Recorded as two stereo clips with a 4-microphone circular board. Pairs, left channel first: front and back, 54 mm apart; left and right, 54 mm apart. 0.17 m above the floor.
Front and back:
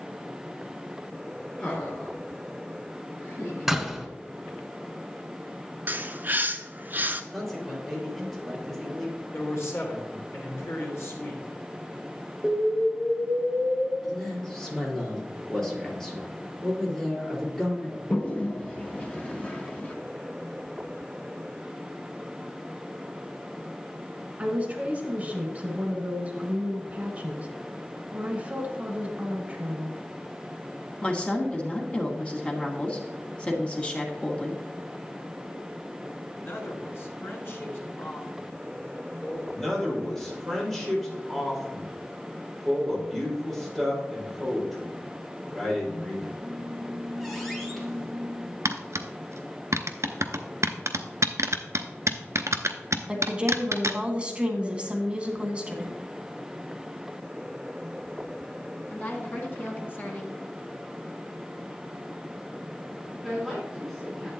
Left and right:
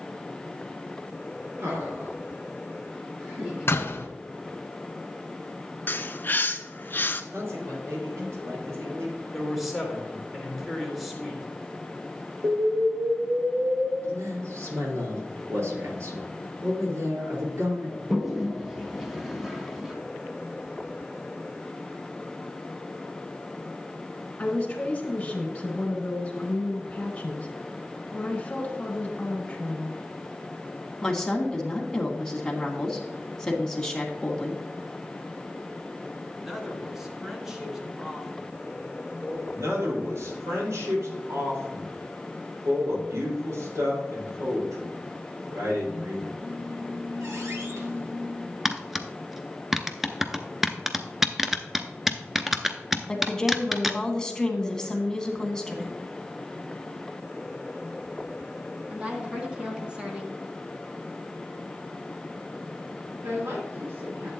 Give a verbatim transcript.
Consequently, the intellect is the only... There were seven. An imperial suite. That's my love, was her answer. Over there are the government. I was tracing the shapes of one of those green patches where I felt Father's arm tremble. My son is not ill, Missus Van Raffles, said Missus Shedd coldly. Another was friendship's off. Another was friendship's off, full of beautiful stuff and poetry. But I didn't read it. Like the jangling of all the strings of some musical instrument. And I have heard a tale concerning. There might be some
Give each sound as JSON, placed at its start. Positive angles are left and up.
{"t": 1.6, "sound": "laughter", "azimuth_deg": -70, "distance_m": 3.0}
{"t": 3.7, "sound": "a door slam", "azimuth_deg": 95, "distance_m": 1.0}
{"t": 5.9, "sound": "a bird", "azimuth_deg": 130, "distance_m": 0.6}
{"t": 7.3, "sound": "a man speaking", "azimuth_deg": -85, "distance_m": 3.5}
{"t": 9.3, "sound": "a man speaking", "azimuth_deg": 0, "distance_m": 3.0}
{"t": 12.4, "sound": "an explosion", "azimuth_deg": -75, "distance_m": 4.0}
{"t": 14.0, "sound": "a man speaking", "azimuth_deg": -80, "distance_m": 3.5}
{"t": 18.1, "sound": "a toilet flushing", "azimuth_deg": -15, "distance_m": 1.2}
{"t": 24.4, "sound": "a woman speaking", "azimuth_deg": 140, "distance_m": 1.2}
{"t": 31.0, "sound": "a woman speaking", "azimuth_deg": 25, "distance_m": 1.5}
{"t": 36.4, "sound": "a man speaking", "azimuth_deg": -10, "distance_m": 2.5}
{"t": 39.5, "sound": "a man speaking", "azimuth_deg": -85, "distance_m": 4.0}
{"t": 46.4, "sound": "a squeak", "azimuth_deg": -85, "distance_m": 2.0}
{"t": 48.6, "sound": "tapping", "azimuth_deg": -175, "distance_m": 0.7}
{"t": 53.1, "sound": "a woman speaking", "azimuth_deg": 145, "distance_m": 1.3}
{"t": 58.9, "sound": "a woman speaking", "azimuth_deg": -30, "distance_m": 1.9}
{"t": 63.2, "sound": "a woman speaking", "azimuth_deg": -90, "distance_m": 2.5}